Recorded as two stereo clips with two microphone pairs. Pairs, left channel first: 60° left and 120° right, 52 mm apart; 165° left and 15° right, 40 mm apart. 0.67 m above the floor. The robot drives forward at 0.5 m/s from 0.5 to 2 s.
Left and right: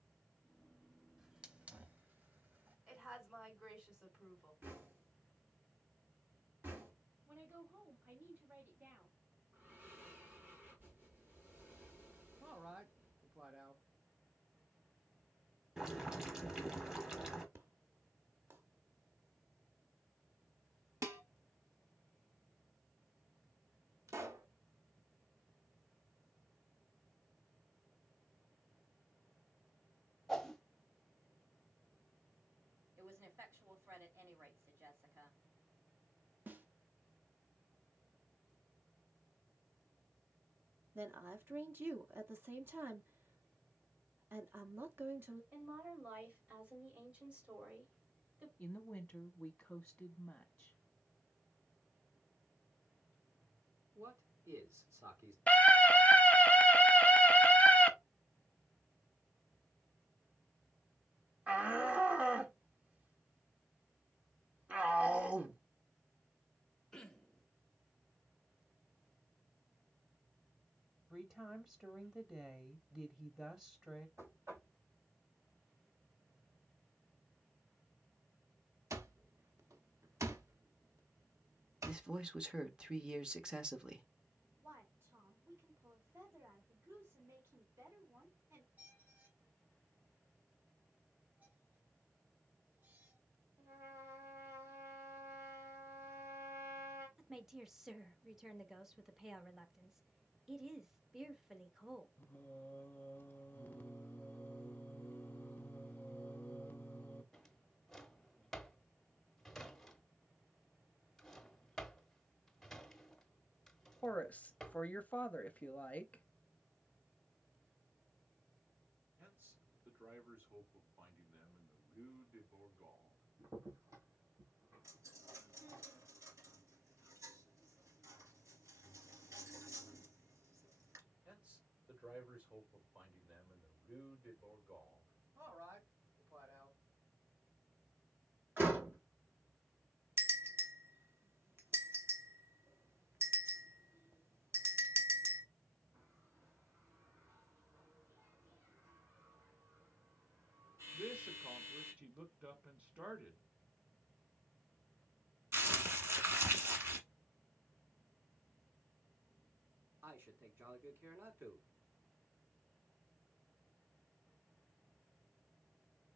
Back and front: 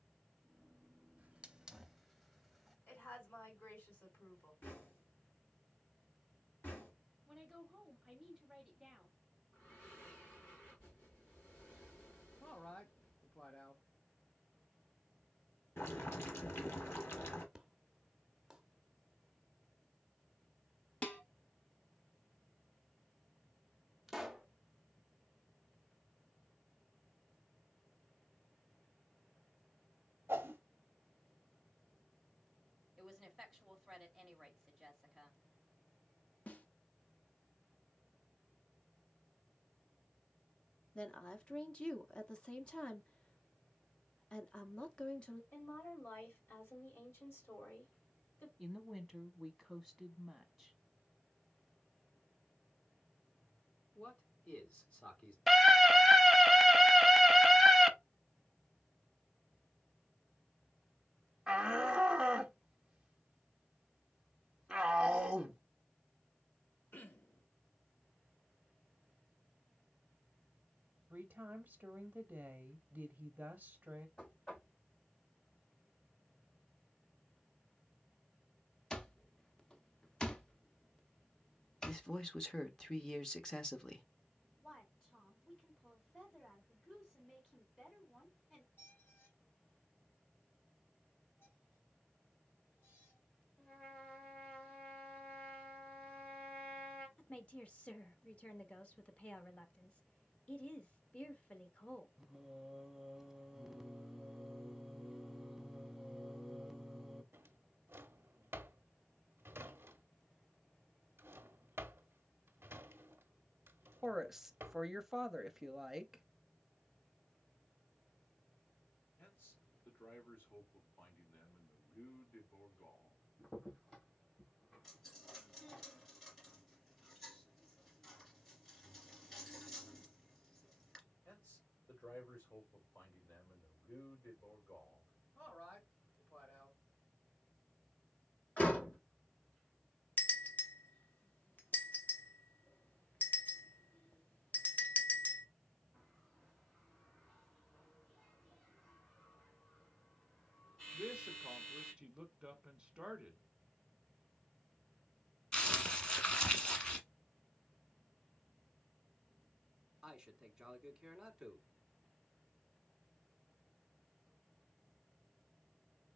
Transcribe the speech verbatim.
It has my gracious approval. When I go home, I need to write it down. All right, replied Alf. It was an effectual threat at any rate, said Jessica. Then I've trained you at the same time, and I'm not going to... In modern life, as in the ancient story, the... In the winter, we coasted much. What is Saki's... Three times during the day did he thus stretch. This voice was heard three years successively. Why, Tom, we can pull a feather out of a goose and make him a better one, and... My dear sir, returned the ghost with a pale reluctance, it is fearfully cold. Horace, for your father, if you like. Hence the driver's hope of finding them in the Rue de Bourgogne. Hence the driver's hope of finding them in the Rue de Bourgogne. All right, replied Alf. This accomplished, he looked up and started. I should take jolly good care not to.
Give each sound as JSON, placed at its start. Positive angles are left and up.
{"t": 1.2, "sound": "a hiss", "azimuth_deg": -40, "distance_m": 0.6}
{"t": 2.9, "sound": "a woman speaking", "azimuth_deg": 160, "distance_m": 2.5}
{"t": 4.6, "sound": "knocking", "azimuth_deg": -165, "distance_m": 1.2}
{"t": 7.3, "sound": "a woman speaking", "azimuth_deg": -95, "distance_m": 1.1}
{"t": 9.5, "sound": "breathing", "azimuth_deg": -170, "distance_m": 3.0}
{"t": 12.4, "sound": "a man speaking", "azimuth_deg": 180, "distance_m": 0.6}
{"t": 15.8, "sound": "boiling", "azimuth_deg": 165, "distance_m": 1.2}
{"t": 17.6, "sound": "an explosion", "azimuth_deg": -90, "distance_m": 0.6}
{"t": 21.0, "sound": "dishes clattering", "azimuth_deg": -140, "distance_m": 0.9}
{"t": 24.1, "sound": "a pop", "azimuth_deg": -100, "distance_m": 0.6}
{"t": 30.3, "sound": "a whoosh", "azimuth_deg": -20, "distance_m": 0.6}
{"t": 33.0, "sound": "a woman speaking", "azimuth_deg": -115, "distance_m": 1.2}
{"t": 36.5, "sound": "a snare drum", "azimuth_deg": -160, "distance_m": 0.5}
{"t": 41.0, "sound": "a woman speaking", "azimuth_deg": -140, "distance_m": 0.7}
{"t": 45.5, "sound": "a woman speaking", "azimuth_deg": 175, "distance_m": 2.5}
{"t": 48.6, "sound": "a woman speaking", "azimuth_deg": 85, "distance_m": 0.9}
{"t": 54.0, "sound": "a man speaking", "azimuth_deg": -140, "distance_m": 1.5}
{"t": 55.5, "sound": "a scream", "azimuth_deg": 75, "distance_m": 0.7}
{"t": 61.5, "sound": "a shout", "azimuth_deg": -90, "distance_m": 0.8}
{"t": 66.9, "sound": "throat clearing", "azimuth_deg": 135, "distance_m": 0.6}
{"t": 71.1, "sound": "a woman speaking", "azimuth_deg": -35, "distance_m": 0.8}
{"t": 74.2, "sound": "knocking", "azimuth_deg": -140, "distance_m": 2.0}
{"t": 78.9, "sound": "an alarm clock", "azimuth_deg": -125, "distance_m": 0.7}
{"t": 81.8, "sound": "a man speaking", "azimuth_deg": -165, "distance_m": 0.7}
{"t": 84.6, "sound": "a woman speaking", "azimuth_deg": -135, "distance_m": 1.6}
{"t": 88.8, "sound": "a squeak", "azimuth_deg": 180, "distance_m": 2.5}
{"t": 93.6, "sound": "a trumpet", "azimuth_deg": -135, "distance_m": 2.0}
{"t": 97.2, "sound": "a woman speaking", "azimuth_deg": 155, "distance_m": 0.8}
{"t": 102.2, "sound": "singing", "azimuth_deg": 65, "distance_m": 0.6}
{"t": 107.3, "sound": "a drawer", "azimuth_deg": -20, "distance_m": 0.6}
{"t": 114.0, "sound": "a woman speaking", "azimuth_deg": 55, "distance_m": 0.5}
{"t": 119.2, "sound": "a man speaking", "azimuth_deg": -165, "distance_m": 1.9}
{"t": 123.4, "sound": "a crack", "azimuth_deg": -130, "distance_m": 1.9}
{"t": 124.8, "sound": "a dropped coin", "azimuth_deg": -120, "distance_m": 1.7}
{"t": 131.2, "sound": "a man speaking", "azimuth_deg": 175, "distance_m": 2.5}
{"t": 135.3, "sound": "a man speaking", "azimuth_deg": -150, "distance_m": 2.5}
{"t": 138.6, "sound": "a door slam", "azimuth_deg": -160, "distance_m": 1.0}
{"t": 140.2, "sound": "a bell", "azimuth_deg": -160, "distance_m": 0.6}
{"t": 145.9, "sound": "a bell", "azimuth_deg": -125, "distance_m": 2.5}
{"t": 150.9, "sound": "a man speaking", "azimuth_deg": -70, "distance_m": 1.1}
{"t": 155.5, "sound": "crumpling", "azimuth_deg": -135, "distance_m": 0.9}
{"t": 160.0, "sound": "a man speaking", "azimuth_deg": -90, "distance_m": 1.2}